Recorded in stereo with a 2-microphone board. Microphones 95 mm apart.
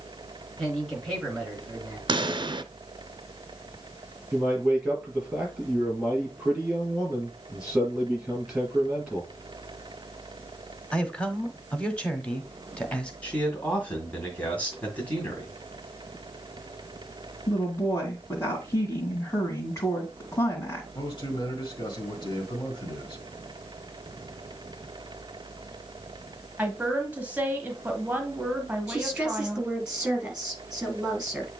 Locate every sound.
0.6 s a man speaking: centre (ahead or behind), 4 m
2.1 s a pop: 55° right (ahead or behind), 0.5 m
4.3 s a man speaking: 5° right (ahead or behind), 4.5 m
10.9 s a man speaking: 15° left (ahead or behind), 1.4 m
13.2 s a man speaking: 15° left (ahead or behind), 2 m
17.5 s a woman speaking: 35° left (ahead or behind), 1.9 m
20.9 s a man speaking: 50° left (ahead or behind), 2.5 m
26.6 s a woman speaking: 15° right (ahead or behind), 1.6 m
28.9 s a woman speaking: 10° right (ahead or behind), 3 m